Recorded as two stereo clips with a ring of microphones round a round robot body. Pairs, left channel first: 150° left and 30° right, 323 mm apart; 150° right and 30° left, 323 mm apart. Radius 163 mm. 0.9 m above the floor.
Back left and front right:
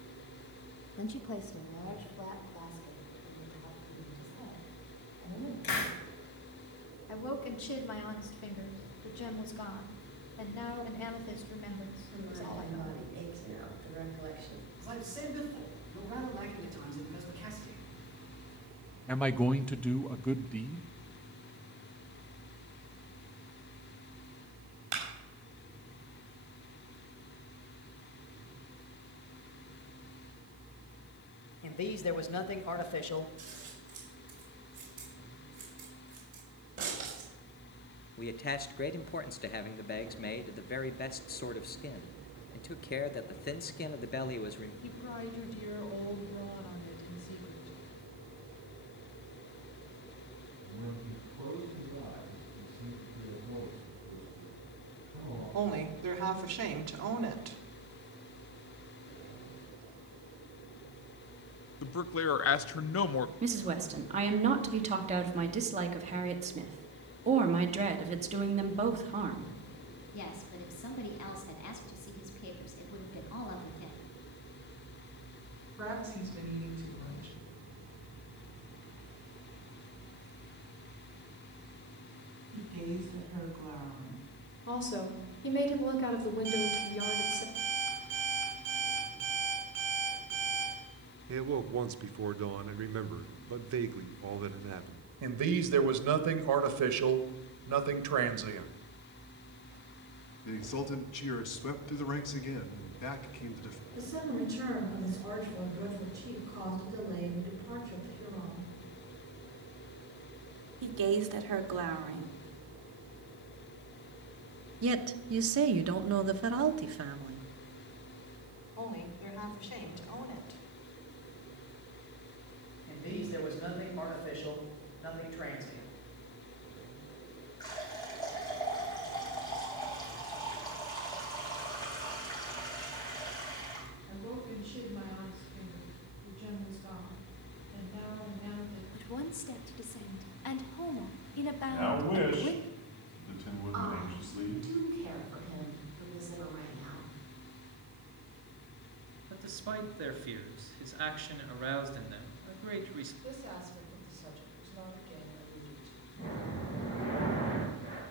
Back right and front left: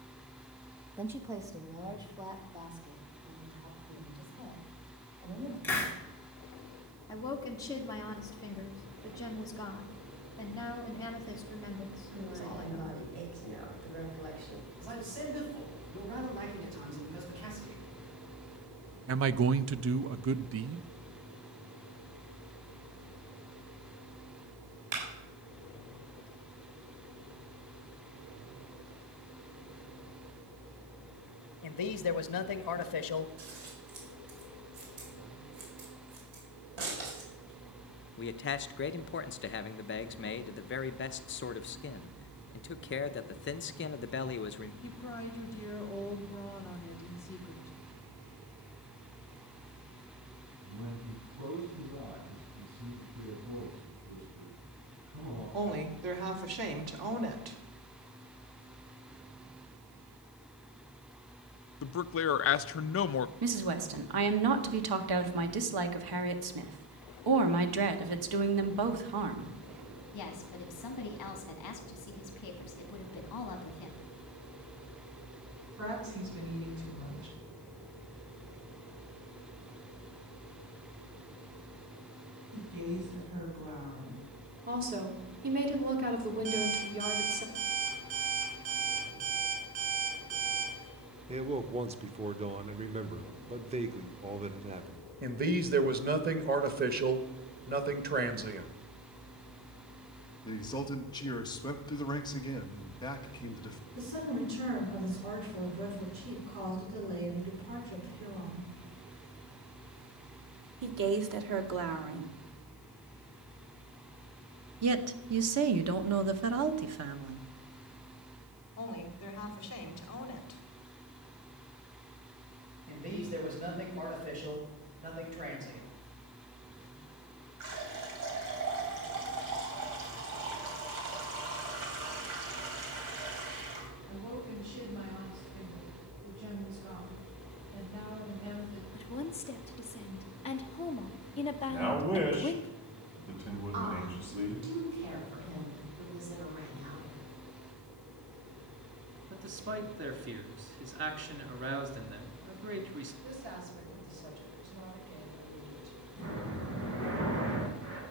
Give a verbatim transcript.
Then she placed a large flat basket on the top of Luigi's head and removed it. I woke and chid my honest fingers. The gem was gone, and now an amethyst remembrance was all I know. It aches now, the recollection. As I've said before, you're rather lacking at times in perspicacity. Am I going to do a good deed? In these there was nothing artificial. We attached great importance to having the bags made of the very best sort of skin, and took care that the thin skin of the belly was removed. You cried your dear old Ron on it in secret. When he closed his eyes, he seemed to hear a voice which whispered, "Come on." Only they're half ashamed to own it. The bricklayer asked her no more. Missus Weston, I am not to be talked out of my dislike of Harriet Smith, or my dread of its doing them both harm. Yes, but if somebody else had asked to see his papers, it would have been all up with him. Perhaps he's been eating too much. He gazed at her glowering. Also, he made him look out of the window into the yard itself. He awoke once before dawn and remembered, but vaguely, all that had happened. In these there was nothing artificial, nothing transient. The exultant cheer swept through the ranks again, and back came the defense. The sudden return of this archer and dreadful chief caused a delay in the departure of Huron. He gazed at her glowering. Yet, you say you don't know the Ferralti family. Only they're half ashamed to own it. In these there was nothing artificial, nothing transient. I woke and chid my honest finger. The gem was gone, and now an amethyst. But one step to descend, and Homer in a bound. Now wish, the Tin Woodman ah, anxiously. Do care for him when this ever ran out. But despite their fears, his action aroused in them a great respect. This aspect of the subject was not again alluded to.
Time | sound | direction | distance
1.0 | a woman speaking | 115° left | 1.2 m
5.6 | a hiss | 125° left | 2.5 m
7.1 | a woman speaking | 130° left | 1.7 m
12.1 | a woman speaking | 30° left | 5 m
14.8 | a man speaking | 50° left | 8 m
19.1 | a man speaking | 65° left | 0.6 m
24.9 | a clap | straight ahead | 6 m
31.6 | a man speaking | 175° right | 1.1 m
33.4 | scissors | 35° left | 4.5 m
38.2 | a man speaking | 170° right | 0.7 m
44.8 | a woman speaking | 130° left | 1.8 m
50.6 | a man speaking | 5° right | 7.5 m
55.5 | a woman speaking | 15° left | 2.5 m
61.8 | a man speaking | straight behind | 0.5 m
63.4 | a woman speaking | 40° left | 1.6 m
70.1 | a woman speaking | 175° right | 1.8 m
75.8 | a woman speaking | 55° left | 8.5 m
82.5 | a woman speaking | 5° right | 6 m
84.7 | a woman speaking | 95° left | 2.5 m
86.5 | an alarm clock | 10° left | 5 m
91.3 | a man speaking | 30° right | 0.8 m
95.2 | a man speaking | 25° right | 1.3 m
100.5 | a man speaking | 135° left | 1.3 m
104.0 | a woman speaking | 50° left | 9 m
110.8 | a woman speaking | straight ahead | 1.8 m
114.8 | a woman speaking | 5° left | 1.1 m
118.8 | a woman speaking | 165° left | 2.5 m
122.9 | a man speaking | 95° left | 5.5 m
127.6 | a running tap | 70° left | 3 m
134.1 | a woman speaking | 45° left | 4.5 m
138.9 | a woman speaking | 140° left | 1.5 m
141.7 | a man speaking | 115° left | 3 m
143.7 | a woman speaking | 15° left | 8 m
149.3 | a man speaking | 25° right | 2.5 m
153.2 | a woman speaking | 40° left | 5 m
156.2 | breathing | 75° left | 3.5 m